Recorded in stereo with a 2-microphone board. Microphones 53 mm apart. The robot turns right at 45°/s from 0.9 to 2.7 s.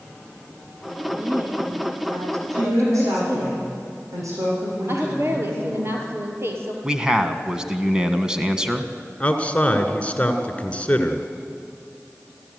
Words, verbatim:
I have rarely seen a masculine face so. We have, was the unanimous answer. Outside, he stopped to consider.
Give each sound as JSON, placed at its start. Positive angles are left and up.
{"t": 1.1, "sound": "a woman speaking", "azimuth_deg": -155, "distance_m": 5.5}
{"t": 2.5, "sound": "a woman speaking", "side_deg": -80, "distance_m": 8.5}
{"t": 4.9, "sound": "a woman speaking", "side_deg": -50, "distance_m": 4.0}
{"t": 6.8, "sound": "a man speaking", "side_deg": -15, "distance_m": 1.4}
{"t": 9.2, "sound": "a man speaking", "side_deg": 25, "distance_m": 1.9}